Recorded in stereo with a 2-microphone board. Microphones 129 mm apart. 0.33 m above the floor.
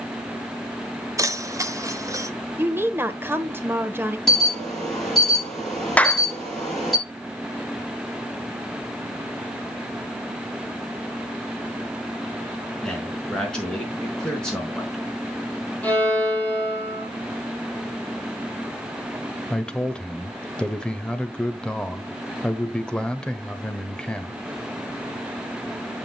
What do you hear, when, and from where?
1.2 s keys jangling: 25° right (ahead or behind), 0.7 m
2.6 s a woman speaking: 15° right (ahead or behind), 1.0 m
4.3 s an alarm: 5° left (ahead or behind), 5.5 m
6.0 s a clap: 10° left (ahead or behind), 0.6 m
12.8 s a man speaking: 5° left (ahead or behind), 4.5 m
15.8 s a violin: 10° left (ahead or behind), 3 m
19.5 s a man speaking: 5° left (ahead or behind), 1.0 m